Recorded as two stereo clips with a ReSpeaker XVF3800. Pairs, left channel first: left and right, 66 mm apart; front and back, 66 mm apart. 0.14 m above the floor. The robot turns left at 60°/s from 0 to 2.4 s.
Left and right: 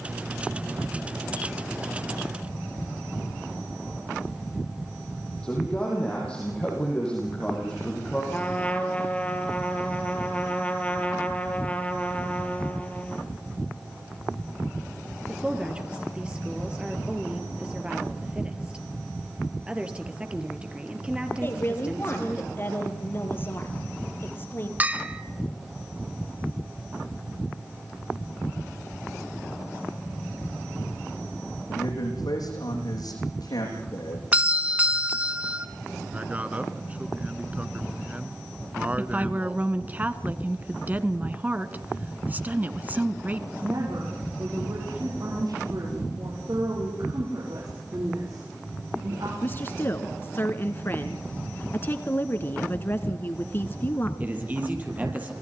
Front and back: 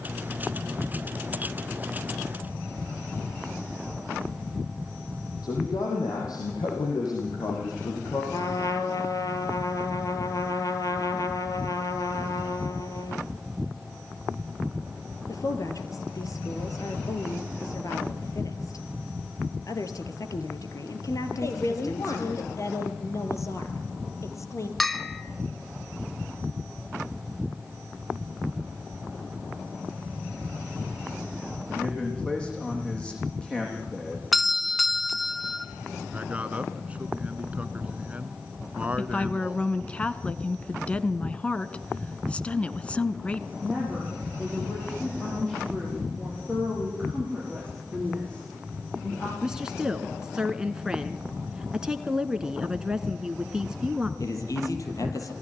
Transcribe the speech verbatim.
So he got an axe and cut windows in the cottage with the cross. The full graduates of these schools are only the survival of the fittest. Others take a secondary degree and can act as assistants. They really want that old Noah's Ark. Explain. He had been placed on his camp bed. I got up and shook Andy Tucker's hand. Hard if I were a Roman Catholic and could deaden my heart, stun it with some great... Never was a virtue untrue more thoroughly comfortless than this. Mister Still, sir and friend, I take the liberty of addressing you with these few lines. It is easy to emphasize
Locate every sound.
5.4 s a man speaking: 10° left, 6.5 m
8.3 s a trumpet: 20° left, 2.5 m
15.3 s a woman speaking: 20° right, 3.5 m
21.4 s a woman speaking: 35° left, 4 m
24.8 s a bell: 85° right, 1.5 m
31.7 s a man speaking: 75° left, 9.5 m
34.3 s a doorbell: 90° right, 1.6 m
36.1 s a man speaking: 135° right, 1.7 m
39.0 s a woman speaking: 55° right, 1.3 m
43.6 s a woman speaking: 75° right, 8 m
49.4 s a woman speaking: 110° left, 1.2 m
54.2 s a man speaking: 30° right, 5 m